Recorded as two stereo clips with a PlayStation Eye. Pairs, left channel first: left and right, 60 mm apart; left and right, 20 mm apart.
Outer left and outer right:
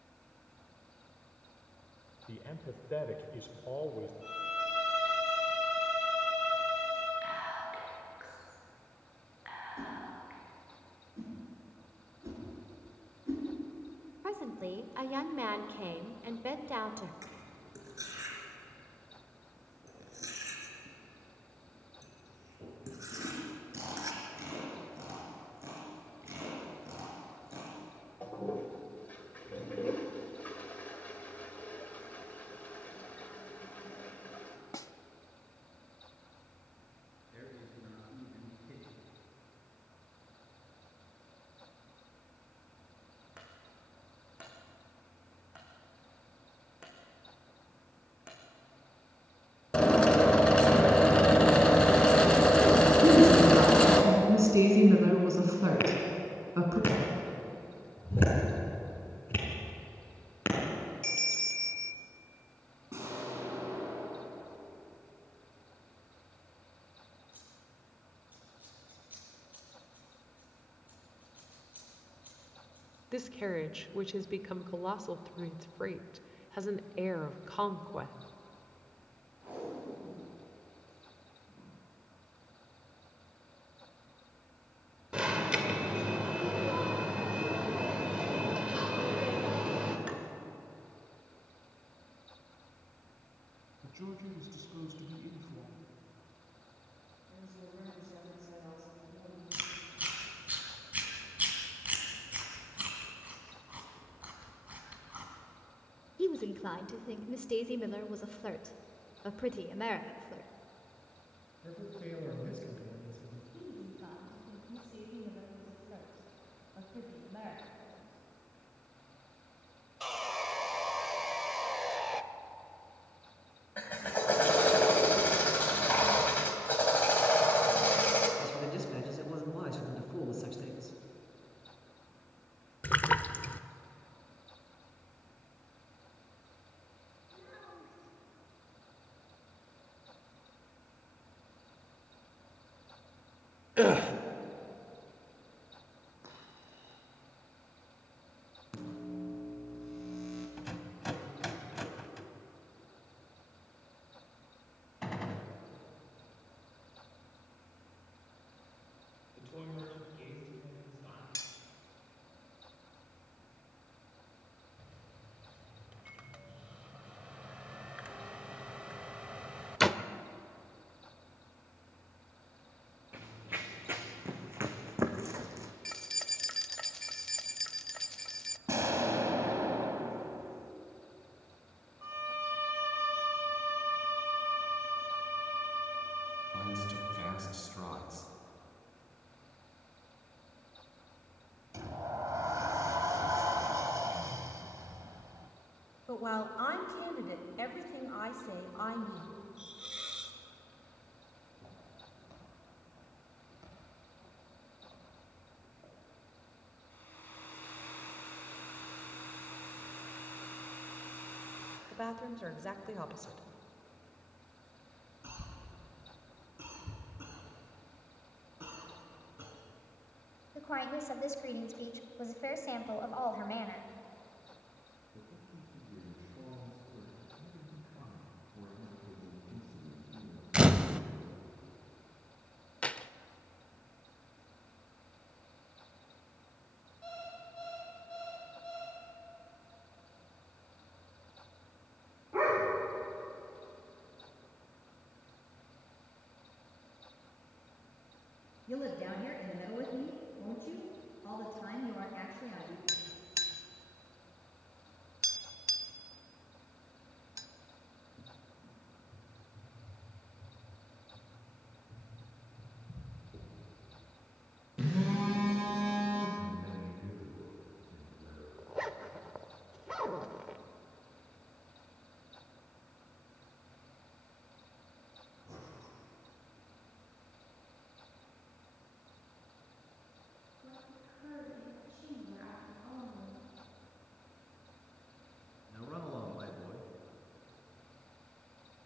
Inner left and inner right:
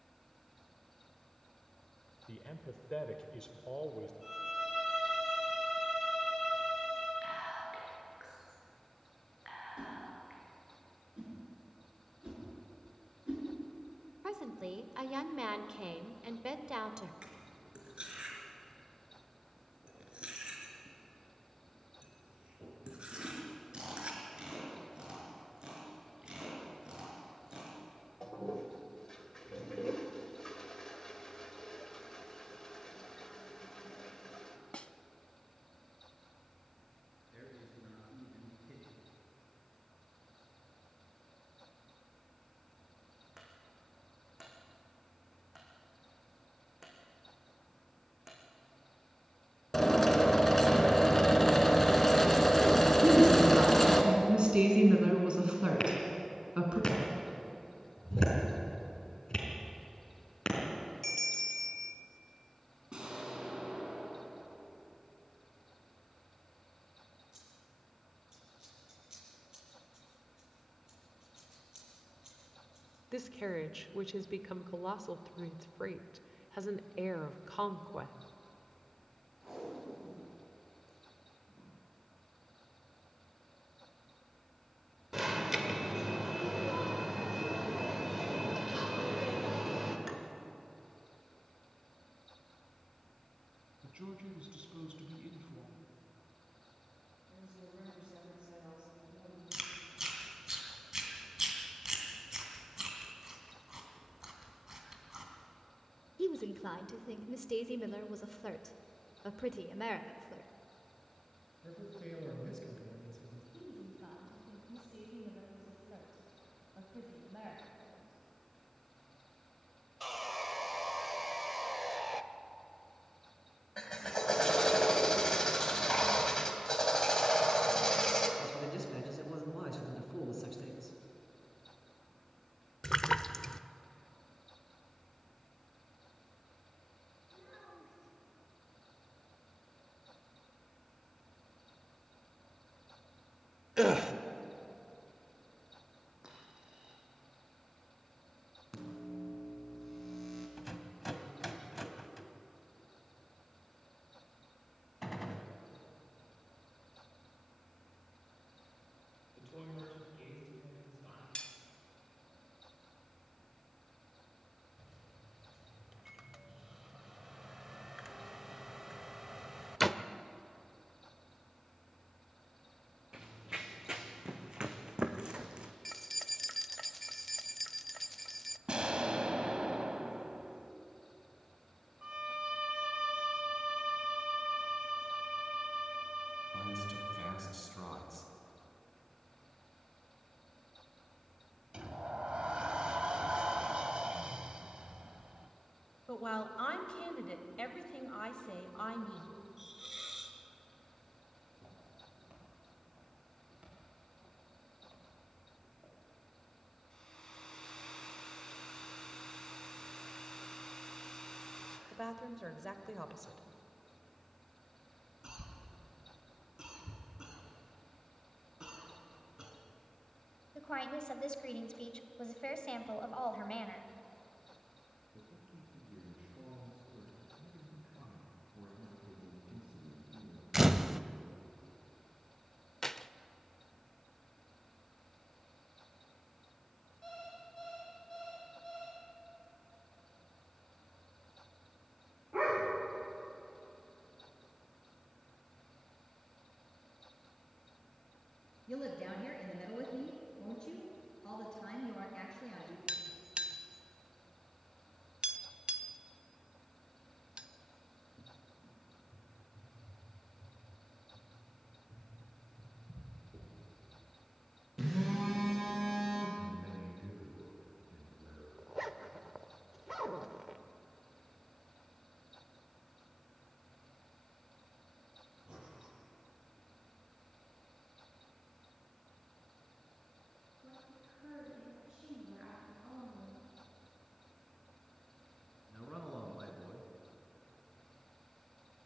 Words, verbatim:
The empathetic is always... Presently, a young man came and bent down to her. Standing in the room was a flirt. A pr- This carriage, which has become colossal through its freight, has an air of conquest. Georgie was disposed to be informal. There was a room seven cells below. He was inclined to think Miss Daisy Miller was a flirt. A pretty American flirt. Perfect fail or miscomparison. He was inclined to think Miss Daisy Miller was a flirt. A pretty American flirt. It wasn't wise for them to fool with such things. The toy merchant gazed at him and smiled. Hines took vast strides. But while I'm candidate, everything I say, I mean. The bathrooms are exactly opposite. The quietness of this greeting speech was a fair sample of all her manner. The question figured as Charlotte first having been kind, or at least capable of instantly feeling a familiarity. You'll live down here in the middle with me, won't you? All this time you aren't actually on duty. Now run along, my boy.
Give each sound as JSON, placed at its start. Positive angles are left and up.
{"t": 2.3, "sound": "a man speaking", "side_deg": 35, "distance_m": 1.2}
{"t": 4.2, "sound": "a violin", "side_deg": -5, "distance_m": 6.5}
{"t": 7.2, "sound": "whispering", "side_deg": -15, "distance_m": 7.5}
{"t": 9.8, "sound": "a whoosh", "side_deg": -50, "distance_m": 7.0}
{"t": 14.2, "sound": "a woman speaking", "side_deg": -35, "distance_m": 1.1}
{"t": 17.2, "sound": "cutlery clinking", "side_deg": -65, "distance_m": 3.5}
{"t": 23.1, "sound": "chewing", "side_deg": -50, "distance_m": 6.5}
{"t": 28.2, "sound": "a toilet flushing", "side_deg": 30, "distance_m": 1.9}
{"t": 34.7, "sound": "a snare drum", "side_deg": 70, "distance_m": 0.7}
{"t": 37.3, "sound": "a man speaking", "side_deg": -20, "distance_m": 5.5}
{"t": 43.4, "sound": "a clunk", "side_deg": -20, "distance_m": 5.5}
{"t": 49.7, "sound": "a drill", "side_deg": 15, "distance_m": 2.5}
{"t": 53.0, "sound": "a woman speaking", "side_deg": -60, "distance_m": 3.5}
{"t": 55.8, "sound": "a clap", "side_deg": 35, "distance_m": 4.5}
{"t": 61.0, "sound": "a bell", "side_deg": 15, "distance_m": 1.5}
{"t": 62.9, "sound": "an explosion", "side_deg": -50, "distance_m": 3.5}
{"t": 67.3, "sound": "scissors", "side_deg": -30, "distance_m": 6.5}
{"t": 73.1, "sound": "a woman speaking", "side_deg": -5, "distance_m": 0.8}
{"t": 79.4, "sound": "tape being pulled", "side_deg": -25, "distance_m": 8.0}
{"t": 85.1, "sound": "an alarm", "side_deg": -15, "distance_m": 2.5}
{"t": 90.1, "sound": "tapping", "side_deg": -20, "distance_m": 2.5}
{"t": 93.8, "sound": "a woman speaking", "side_deg": -70, "distance_m": 3.0}
{"t": 97.3, "sound": "a woman speaking", "side_deg": -50, "distance_m": 9.5}
{"t": 99.5, "sound": "chewing", "side_deg": -25, "distance_m": 3.0}
{"t": 106.2, "sound": "a woman speaking", "side_deg": 15, "distance_m": 0.9}
{"t": 111.6, "sound": "a man speaking", "side_deg": 20, "distance_m": 6.0}
{"t": 113.5, "sound": "a woman speaking", "side_deg": -25, "distance_m": 2.5}
{"t": 120.0, "sound": "sawing", "side_deg": -5, "distance_m": 0.9}
{"t": 123.8, "sound": "a drill", "side_deg": 35, "distance_m": 2.5}
{"t": 128.4, "sound": "a man speaking", "side_deg": 5, "distance_m": 4.0}
{"t": 132.8, "sound": "a splash", "side_deg": 30, "distance_m": 0.6}
{"t": 137.3, "sound": "a child speaking", "side_deg": 5, "distance_m": 5.5}
{"t": 143.8, "sound": "a gasp", "side_deg": -25, "distance_m": 1.0}
{"t": 146.2, "sound": "a dropped coin", "side_deg": -45, "distance_m": 4.5}
{"t": 148.7, "sound": "a microwave", "side_deg": 5, "distance_m": 4.0}
{"t": 150.6, "sound": "a rattle", "side_deg": 0, "distance_m": 1.7}
{"t": 155.0, "sound": "a gunshot", "side_deg": 5, "distance_m": 1.6}
{"t": 159.4, "sound": "a woman speaking", "side_deg": -5, "distance_m": 9.5}
{"t": 161.3, "sound": "cutlery clinking", "side_deg": 70, "distance_m": 1.3}
{"t": 164.8, "sound": "a microwave", "side_deg": -20, "distance_m": 1.0}
{"t": 169.8, "sound": "a door slam", "side_deg": 5, "distance_m": 0.7}
{"t": 173.1, "sound": "running footsteps", "side_deg": -30, "distance_m": 2.5}
{"t": 175.8, "sound": "keys jangling", "side_deg": 10, "distance_m": 0.5}
{"t": 178.7, "sound": "an explosion", "side_deg": -55, "distance_m": 1.3}
{"t": 182.0, "sound": "a violin", "side_deg": -50, "distance_m": 1.8}
{"t": 186.5, "sound": "a man speaking", "side_deg": 5, "distance_m": 4.0}
{"t": 191.7, "sound": "a sliding door", "side_deg": -65, "distance_m": 1.6}
{"t": 196.1, "sound": "a woman speaking", "side_deg": 55, "distance_m": 1.9}
{"t": 199.6, "sound": "a hiss", "side_deg": -15, "distance_m": 2.0}
{"t": 201.4, "sound": "footsteps", "side_deg": -50, "distance_m": 8.5}
{"t": 206.9, "sound": "a hair dryer", "side_deg": 35, "distance_m": 2.5}
{"t": 211.9, "sound": "a woman speaking", "side_deg": 5, "distance_m": 1.5}
{"t": 215.2, "sound": "a cough", "side_deg": -40, "distance_m": 3.5}
{"t": 220.6, "sound": "a woman speaking", "side_deg": 50, "distance_m": 1.7}
{"t": 225.1, "sound": "a man speaking", "side_deg": -60, "distance_m": 6.5}
{"t": 230.5, "sound": "a camera shutter", "side_deg": -20, "distance_m": 0.6}
{"t": 232.8, "sound": "keys jangling", "side_deg": 20, "distance_m": 0.5}
{"t": 237.0, "sound": "an alarm clock", "side_deg": 15, "distance_m": 6.5}
{"t": 242.3, "sound": "a dog barking", "side_deg": -40, "distance_m": 7.5}
{"t": 248.7, "sound": "a woman speaking", "side_deg": 30, "distance_m": 4.0}
{"t": 252.9, "sound": "tapping", "side_deg": -60, "distance_m": 0.8}
{"t": 258.2, "sound": "a cupboard door", "side_deg": -50, "distance_m": 6.5}
{"t": 264.8, "sound": "a phone buzzing", "side_deg": -15, "distance_m": 7.0}
{"t": 266.4, "sound": "a man speaking", "side_deg": -65, "distance_m": 3.0}
{"t": 268.6, "sound": "a zipper", "side_deg": -10, "distance_m": 0.9}
{"t": 275.5, "sound": "breathing", "side_deg": -65, "distance_m": 8.0}
{"t": 280.6, "sound": "a woman speaking", "side_deg": -30, "distance_m": 5.0}
{"t": 285.7, "sound": "a man speaking", "side_deg": 5, "distance_m": 3.5}